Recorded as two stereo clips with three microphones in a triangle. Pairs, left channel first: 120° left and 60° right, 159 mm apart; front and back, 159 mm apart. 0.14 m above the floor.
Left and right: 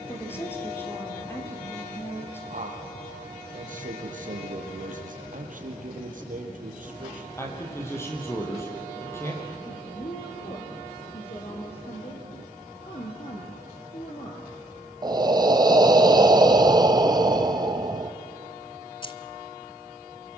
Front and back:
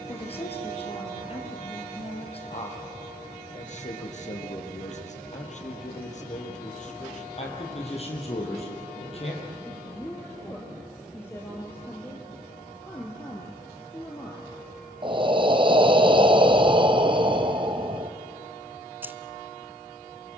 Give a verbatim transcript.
For the sixth floor, I could Ah, that sacred symbol of yours has actually given its name to a strict active physician's orders. Can't you get on with something? Come, come, T M I. Oh.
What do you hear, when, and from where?
0.1 s a woman speaking: 45° left, 3.5 m
2.5 s a man speaking: 35° right, 3.5 m
7.4 s a man speaking: 45° left, 4.5 m
9.7 s a woman speaking: 75° left, 3 m
15.0 s breathing: 125° right, 1.5 m
19.0 s keys jangling: 115° left, 0.8 m